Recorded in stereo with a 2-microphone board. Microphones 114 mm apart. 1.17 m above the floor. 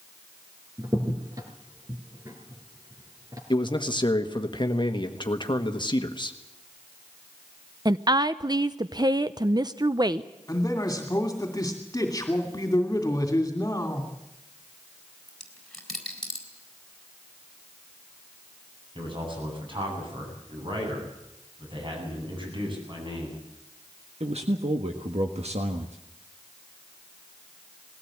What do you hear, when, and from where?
0.8 s a crack: 35° right (ahead or behind), 3.5 m
3.5 s a man speaking: 45° left (ahead or behind), 1.5 m
7.8 s a woman speaking: 35° right (ahead or behind), 0.6 m
10.5 s a man speaking: 25° left (ahead or behind), 2.5 m
15.3 s a dropped coin: 5° left (ahead or behind), 4.5 m
18.9 s a man speaking: 45° right (ahead or behind), 9.5 m
24.2 s a man speaking: 70° right (ahead or behind), 1.5 m